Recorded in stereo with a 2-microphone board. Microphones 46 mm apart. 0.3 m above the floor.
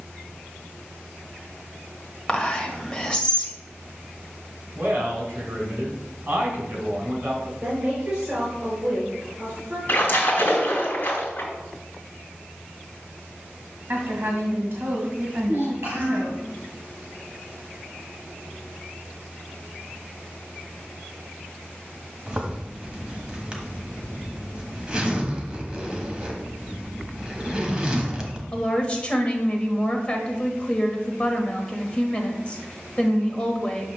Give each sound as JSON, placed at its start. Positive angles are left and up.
{"t": 2.3, "sound": "whispering", "side_deg": 15, "distance_m": 1.6}
{"t": 4.8, "sound": "a man speaking", "side_deg": -45, "distance_m": 3.0}
{"t": 7.6, "sound": "a woman speaking", "side_deg": -25, "distance_m": 4.0}
{"t": 9.9, "sound": "a splash", "side_deg": 45, "distance_m": 2.5}
{"t": 13.9, "sound": "a woman speaking", "side_deg": -50, "distance_m": 1.8}
{"t": 15.4, "sound": "a child speaking", "side_deg": -55, "distance_m": 4.0}
{"t": 22.3, "sound": "a zipper", "side_deg": -20, "distance_m": 1.5}
{"t": 28.5, "sound": "a woman speaking", "side_deg": 25, "distance_m": 1.3}